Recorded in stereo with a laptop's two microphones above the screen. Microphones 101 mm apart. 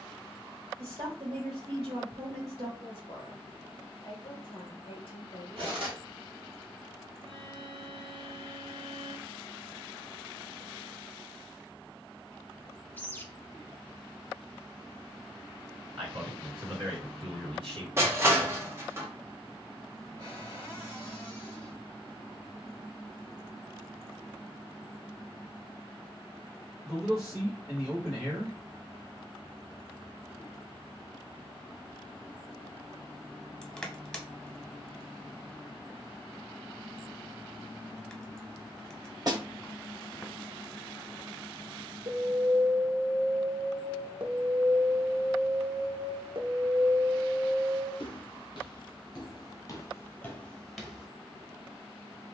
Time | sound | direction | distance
0.8 | a woman speaking | 75° right (ahead or behind) | 1.4 m
2.8 | a woman speaking | 60° left (ahead or behind) | 1.9 m
5.6 | cutlery clinking | 60° right (ahead or behind) | 1.5 m
7.2 | a violin | 60° right (ahead or behind) | 0.7 m
13.0 | a bird | 20° left (ahead or behind) | 0.5 m
16.0 | a man speaking | 60° right (ahead or behind) | 1.9 m
18.0 | crushing | 25° right (ahead or behind) | 0.9 m
20.2 | a cupboard door | 25° left (ahead or behind) | 2.5 m
26.8 | a man speaking | 10° left (ahead or behind) | 1.4 m
33.6 | crushing | 5° left (ahead or behind) | 0.8 m
39.3 | a snare drum | 40° right (ahead or behind) | 1.2 m
42.1 | an alarm | 65° right (ahead or behind) | 0.9 m
48.0 | footsteps | 55° left (ahead or behind) | 1.9 m